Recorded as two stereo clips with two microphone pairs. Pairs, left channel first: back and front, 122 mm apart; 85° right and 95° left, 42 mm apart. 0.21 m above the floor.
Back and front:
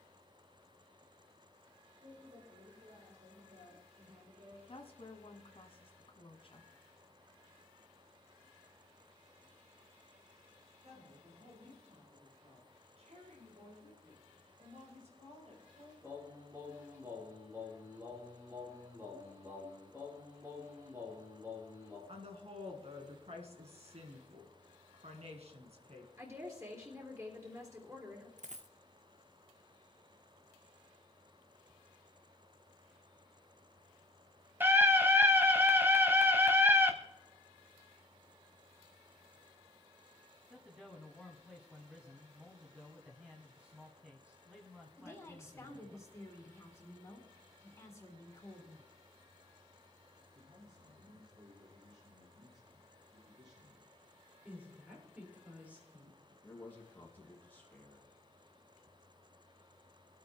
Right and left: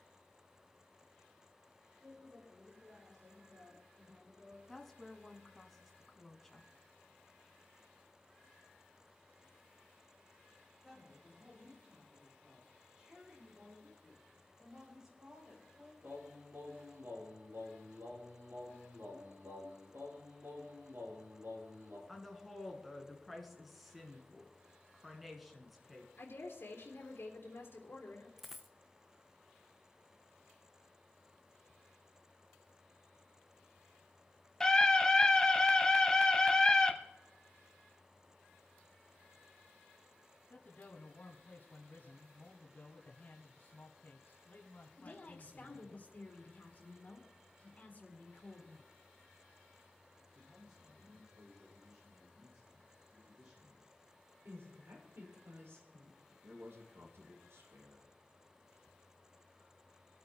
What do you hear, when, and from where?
2.0 s a woman speaking: 20° left, 7.5 m
4.7 s a woman speaking: 170° right, 1.5 m
10.8 s a woman speaking: 20° left, 7 m
16.0 s singing: 70° left, 6 m
22.1 s a woman speaking: 5° left, 2.5 m
26.2 s a woman speaking: 65° right, 3 m
28.4 s a dropped coin: 10° left, 0.8 m
34.6 s a scream: 40° right, 1.0 m
40.5 s a man speaking: 80° right, 1.4 m
45.0 s a woman speaking: 120° right, 2.5 m
50.3 s a man speaking: 45° left, 6.5 m
54.5 s a woman speaking: 75° left, 6 m
56.4 s a man speaking: 105° left, 4.5 m